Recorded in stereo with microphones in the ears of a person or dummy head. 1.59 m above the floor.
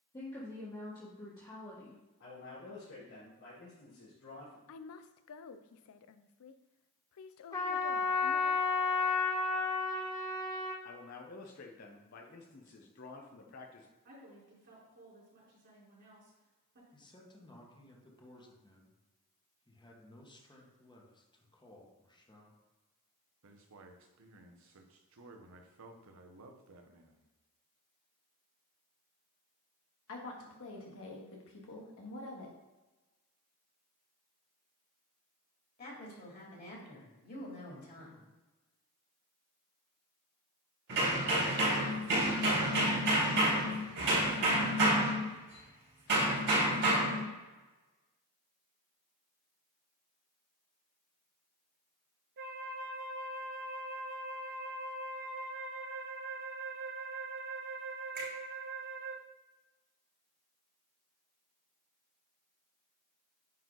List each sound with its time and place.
0.1 s a woman speaking: 20° left (ahead or behind), 1.8 m
2.2 s a man speaking: 85° left, 4 m
4.7 s a woman speaking: 85° left, 0.7 m
7.5 s a trumpet: 20° left (ahead or behind), 0.8 m
10.8 s a man speaking: 50° left (ahead or behind), 1.2 m
14.1 s a woman speaking: 55° right (ahead or behind), 4 m
16.9 s a man speaking: 20° left (ahead or behind), 1.8 m
23.4 s a man speaking: 85° right, 1.2 m
30.1 s a woman speaking: 80° left, 2 m
35.8 s a woman speaking: 50° left (ahead or behind), 3 m
40.9 s hammering: 75° right (ahead or behind), 4 m
52.4 s a flute: 60° right (ahead or behind), 0.8 m
58.2 s a finger snap: 60° right (ahead or behind), 4.5 m